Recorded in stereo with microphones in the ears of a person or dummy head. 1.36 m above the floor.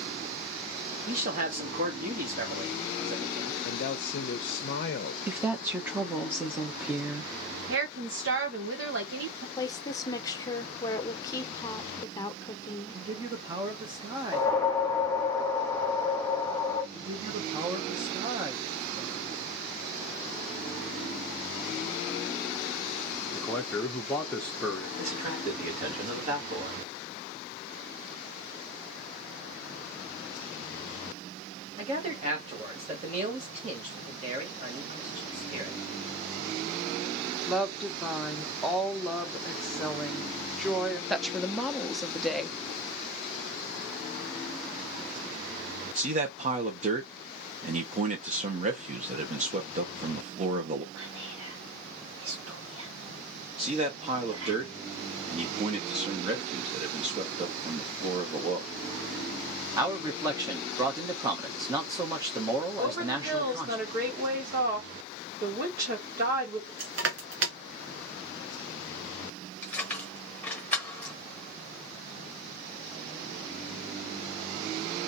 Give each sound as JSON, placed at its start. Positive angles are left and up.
{"t": 1.1, "sound": "a man speaking", "side_deg": -40, "distance_m": 1.8}
{"t": 3.6, "sound": "a woman speaking", "side_deg": 55, "distance_m": 0.7}
{"t": 5.3, "sound": "a woman speaking", "side_deg": -5, "distance_m": 1.1}
{"t": 7.7, "sound": "a woman speaking", "side_deg": -55, "distance_m": 1.7}
{"t": 9.6, "sound": "a woman speaking", "side_deg": 20, "distance_m": 0.9}
{"t": 12.9, "sound": "a man speaking", "side_deg": -15, "distance_m": 1.2}
{"t": 14.3, "sound": "a whoosh", "side_deg": 20, "distance_m": 1.9}
{"t": 16.9, "sound": "a man speaking", "side_deg": -20, "distance_m": 1.5}
{"t": 23.3, "sound": "a man speaking", "side_deg": 15, "distance_m": 0.9}
{"t": 25.0, "sound": "a man speaking", "side_deg": -35, "distance_m": 2.5}
{"t": 31.8, "sound": "a man speaking", "side_deg": -25, "distance_m": 2.0}
{"t": 37.5, "sound": "a woman speaking", "side_deg": 5, "distance_m": 1.1}
{"t": 41.1, "sound": "a woman speaking", "side_deg": -5, "distance_m": 0.7}
{"t": 46.0, "sound": "a man speaking", "side_deg": -30, "distance_m": 1.2}
{"t": 50.9, "sound": "whispering", "side_deg": -65, "distance_m": 1.3}
{"t": 53.6, "sound": "a man speaking", "side_deg": -30, "distance_m": 1.7}
{"t": 59.8, "sound": "a man speaking", "side_deg": -10, "distance_m": 1.1}
{"t": 62.8, "sound": "a woman speaking", "side_deg": -45, "distance_m": 2.0}
{"t": 66.8, "sound": "crushing", "side_deg": -55, "distance_m": 1.4}
{"t": 69.6, "sound": "keys jangling", "side_deg": 15, "distance_m": 1.4}